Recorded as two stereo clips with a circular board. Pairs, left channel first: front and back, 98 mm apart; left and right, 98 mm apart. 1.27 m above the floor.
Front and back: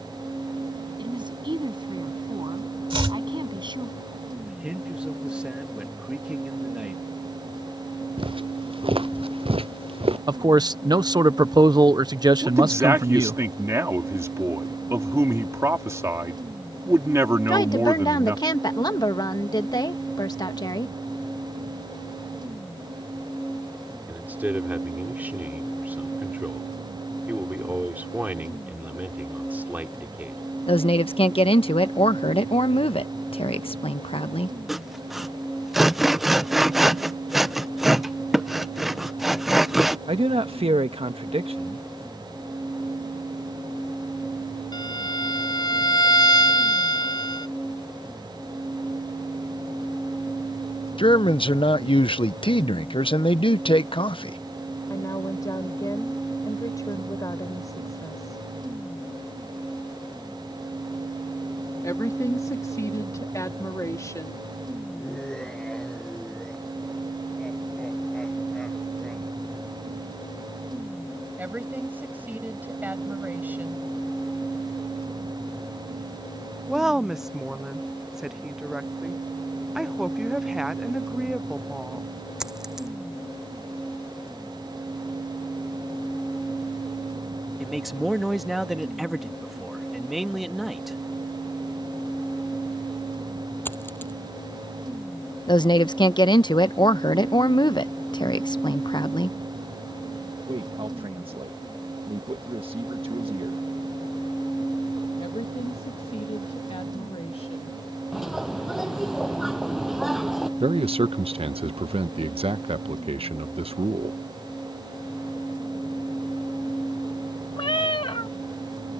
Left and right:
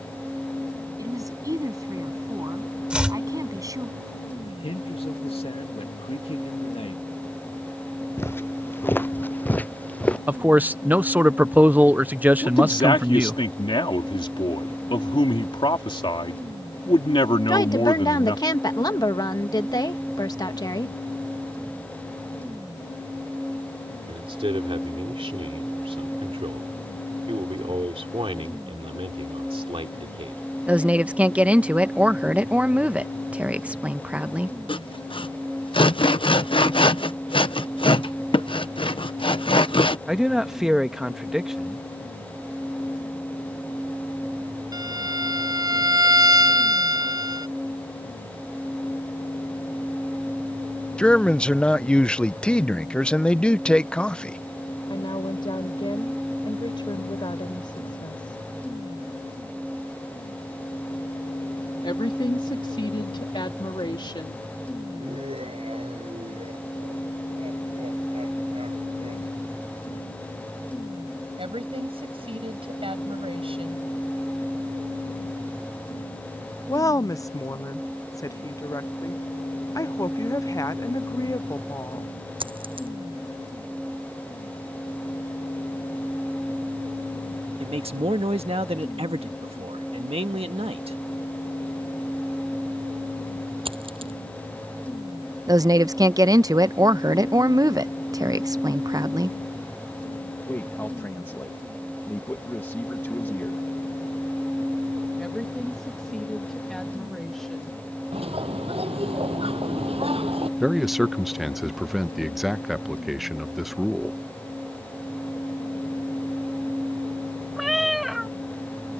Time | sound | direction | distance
1.0 | a woman speaking | 140° right | ?
2.9 | chopping | 170° right | ?
4.5 | a man speaking | 100° left | ?
8.2 | footsteps | 155° left | ?
10.3 | a man speaking | 155° right | ?
12.4 | a man speaking | 120° left | ?
17.5 | a woman speaking | 45° left | ?
24.1 | a man speaking | 110° right | ?
30.7 | a woman speaking | 15° right | ?
34.7 | sawing | 95° left | ?
40.1 | a man speaking | 175° right | ?
44.7 | a violin | 40° right | ?
51.0 | a man speaking | 10° left | ?
54.9 | a woman speaking | 55° left | ?
61.8 | a woman speaking | 55° left | ?
64.9 | laughter | 80° right | ?
71.4 | a woman speaking | 110° right | ?
76.7 | a woman speaking | 95° left | ?
82.4 | a dropped coin | 95° right | ?
87.6 | a man speaking | 90° right | ?
93.7 | a dropped coin | 70° right | ?
95.5 | a woman speaking | 40° right | ?
100.5 | a man speaking | 160° left | ?
105.2 | a woman speaking | 5° left | ?
108.1 | a bird | 95° right | ?
110.6 | a man speaking | 175° right | ?
117.6 | a cat meowing | straight ahead | ?